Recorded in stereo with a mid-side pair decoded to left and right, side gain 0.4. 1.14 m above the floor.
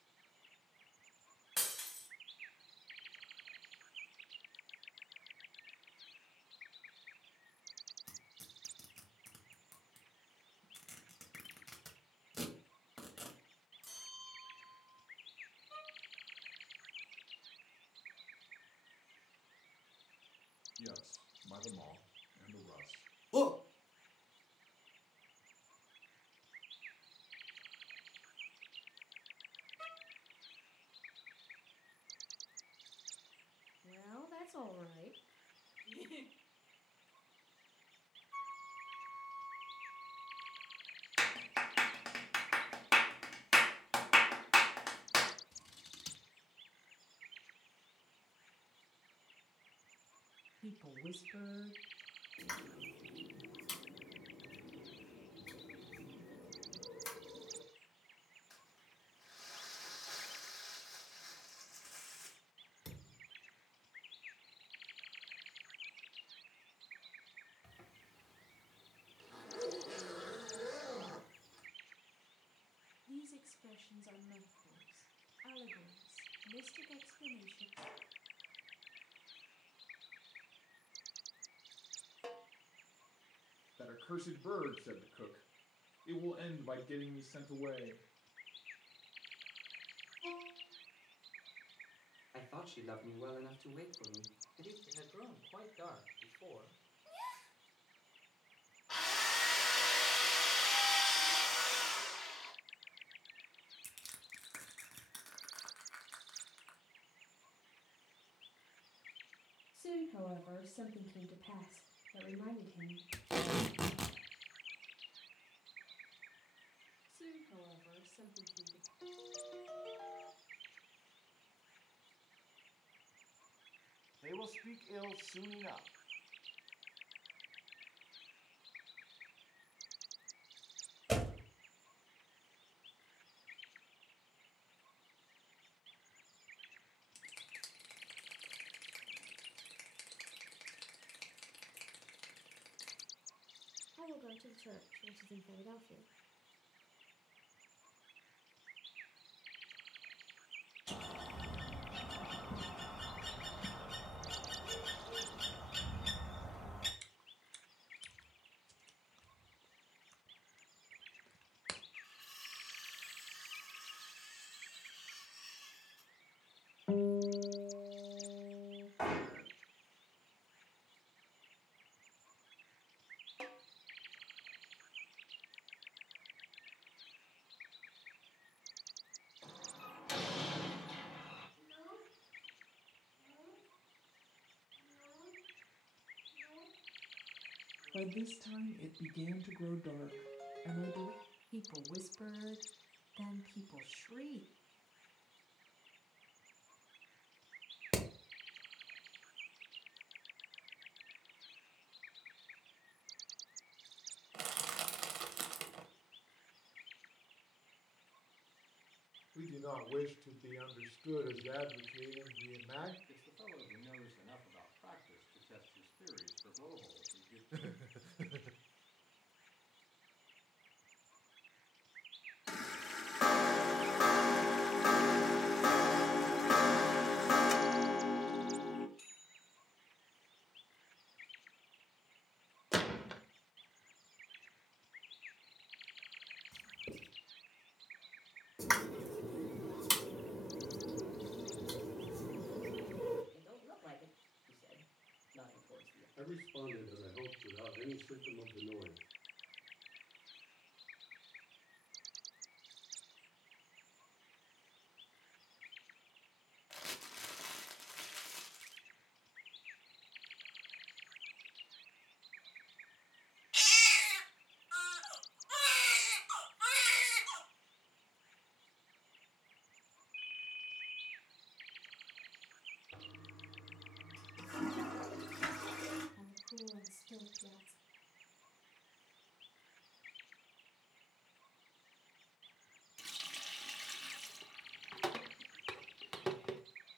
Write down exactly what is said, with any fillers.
Yes, by the moth and the rust. Oh! Well, that's all right. People whispered. These expressions are metaphors, allegories, mystic explanations. That accursed bird, said the cook. It will end by getting me sent away. I thought she loved me well enough to wait for me. Indeed, it had grown quite dark before. Soon, however, something came to pass that reminded him. Soon, however, something came to pass. They will speak ill soon enough. I will go to the church, which is in Philadelphia. By this time, it began to grow dark, and I believe people whispered, then people shrieked. We do not wish to be understood as advocating the immaculate. It's the fellow who knows enough about practice to test his theories for blowholes. I responded as I hoped without any symptom of the noise. And still piazza.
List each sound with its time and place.
1.6 s breaking glass: 15° left, 1.7 m
8.1 s tearing paper: 15° left, 1.4 m
13.8 s a bell: 15° left, 1.3 m
15.7 s a violin: 50° left, 2.5 m
20.8 s a man speaking: 70° left, 1.1 m
23.3 s a shout: 40° left, 0.8 m
29.8 s a violin: straight ahead, 0.7 m
33.8 s a woman speaking: 55° left, 0.5 m
35.9 s a giggle: 50° left, 2 m
38.3 s a flute: 15° left, 2 m
41.2 s a clap: 35° left, 1.1 m
45.5 s scissors: 45° left, 0.7 m
50.6 s a woman speaking: 10° right, 0.8 m
52.4 s a pop: 65° left, 1.0 m
58.5 s crumpling: 40° left, 1.8 m
62.9 s a thud: 35° left, 1.5 m
67.6 s a zipper: 25° left, 1.0 m
73.1 s a woman speaking: 55° left, 1.1 m
77.8 s a gunshot: 20° left, 2 m
82.2 s a snare drum: 5° left, 1.0 m
83.8 s a man speaking: 45° left, 0.7 m
90.2 s a violin: 50° left, 2 m
92.3 s a man speaking: 45° left, 2.0 m
94.9 s a man speaking: 25° left, 1.1 m
97.0 s a gasp: 20° left, 2 m
98.9 s a drill: 60° left, 1.7 m
103.8 s crushing: straight ahead, 1.2 m
109.7 s a woman speaking: 65° left, 0.8 m
113.1 s tape being pulled: 10° left, 0.6 m
117.1 s a woman speaking: 35° left, 1.6 m
119.0 s a piano: 15° left, 0.5 m
124.2 s a man speaking: straight ahead, 1.0 m
131.1 s a door slam: straight ahead, 0.9 m
137.2 s a finger snap: 50° left, 1.0 m
144.0 s a woman speaking: 20° right, 0.6 m
150.9 s a bird: 20° left, 1.6 m
157.0 s chewing: 30° right, 0.6 m
161.9 s cutlery clinking: 20° left, 1.3 m
166.9 s a guitar: 30° left, 0.7 m
169.0 s hammering: 60° left, 2.5 m
173.4 s a snare drum: 60° left, 0.7 m
179.4 s a door slam: 60° left, 1.7 m
181.6 s a child speaking: 15° left, 2 m
187.9 s a woman speaking: 40° left, 0.7 m
190.1 s a piano: 5° right, 0.7 m
191.5 s a woman speaking: 5° right, 1.0 m
197.9 s hammering: 10° left, 0.9 m
204.3 s crushing: 70° right, 0.5 m
209.3 s a man speaking: 25° left, 1.2 m
213.1 s a man speaking: 15° left, 1.8 m
217.5 s laughter: 45° right, 0.5 m
222.5 s a chime: 50° left, 0.7 m
229.0 s a bell: 55° left, 1.8 m
232.7 s a gunshot: 5° left, 0.8 m
236.5 s writing: 30° left, 1.9 m
238.6 s a pop: 10° left, 0.9 m
243.3 s a man speaking: 65° left, 1.6 m
246.2 s a man speaking: 55° left, 2.0 m
256.7 s crumpling: 35° left, 0.7 m
263.5 s a baby crying: 20° left, 1.8 m
270.1 s a ringtone: 40° left, 0.5 m
272.9 s a toilet flushing: 60° left, 1.9 m
276.2 s a woman speaking: 15° left, 1.5 m
283.0 s a running tap: 5° left, 0.5 m